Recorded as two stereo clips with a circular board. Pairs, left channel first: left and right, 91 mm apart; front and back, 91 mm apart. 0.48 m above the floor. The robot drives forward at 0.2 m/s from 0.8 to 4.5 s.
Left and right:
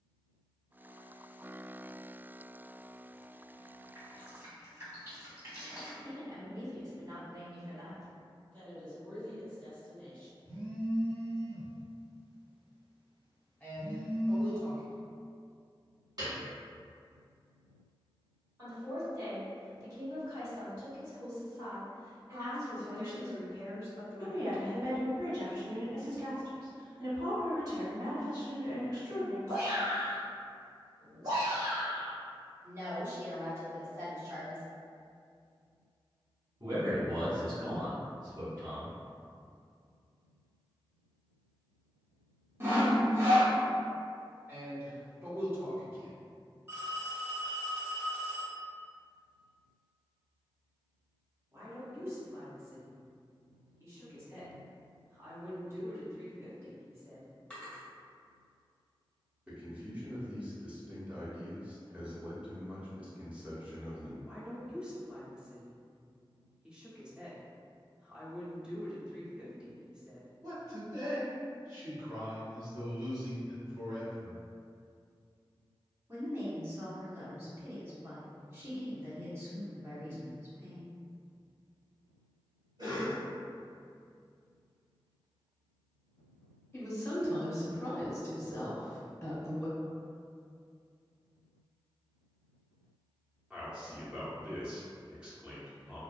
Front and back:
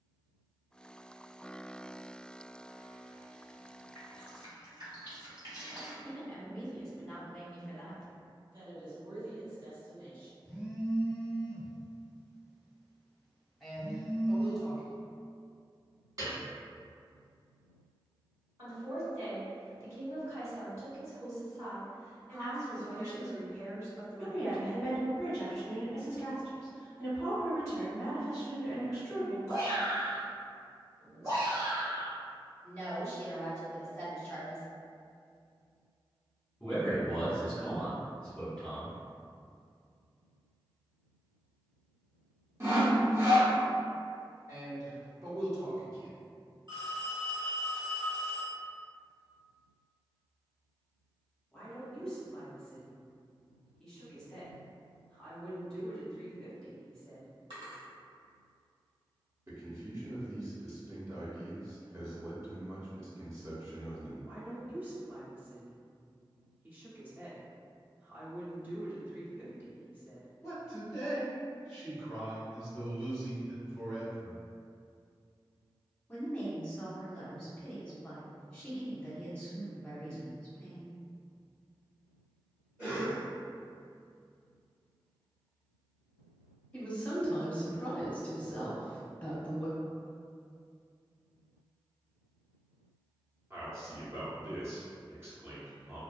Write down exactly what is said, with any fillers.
I'm with you. Do not blame me for that. And it is worthy its destination. And Oglu talking. On the fourth day, the king of Kaisan took his host aside and asked for functions and repairs of the Henrietta had been to a bridge afternoon at Missus Gaster's, and upon her return manifested an extraordinary... No, she interrupted with a sudden sharpness. Whoever it was is gone, spoke Tom. And Oglu talk again. Why don't you supply the city? He shook his head. I wouldn't do it at three fifty, he said. The confusion of these distinct ideas has led to much misconception of the... Why don't you supply the city? He shook his head. I wouldn't do it at three fifty, he said. What, today? She cried, as though losing it forever. When the maiden saw her lover's piteous plight, she deemed that he had swooned by reason of his pain. He was sometimes surprised himself at the way... I'll see about this, exclaimed Tom.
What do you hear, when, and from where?
4.0 s dripping: 145° right, 1.9 m
6.0 s a woman speaking: 80° right, 1.0 m
8.5 s a woman speaking: 155° left, 1.6 m
10.4 s a phone buzzing: 90° right, 0.9 m
13.6 s a man speaking: 80° left, 1.0 m
16.2 s a piano: 130° right, 1.0 m
18.6 s a woman speaking: 130° right, 1.9 m
22.3 s a woman speaking: 145° right, 1.7 m
24.2 s a woman speaking: 90° right, 1.1 m
29.5 s a shout: 140° right, 1.7 m
32.6 s a woman speaking: 70° right, 1.1 m
36.6 s a man speaking: 70° right, 0.9 m
42.6 s sawing: 135° right, 0.6 m
44.5 s a man speaking: 145° right, 1.3 m
46.7 s a phone ringing: 160° right, 1.3 m
51.5 s a woman speaking: 75° right, 1.0 m
57.5 s a drawer: 165° left, 1.3 m
59.5 s a man speaking: 155° right, 0.9 m
64.2 s a woman speaking: 155° right, 0.7 m
70.4 s a man speaking: 95° right, 1.0 m
76.1 s a woman speaking: 65° right, 1.1 m
82.8 s a cough: 110° right, 1.4 m
86.7 s a woman speaking: 65° left, 0.7 m
93.5 s a man speaking: 160° right, 0.7 m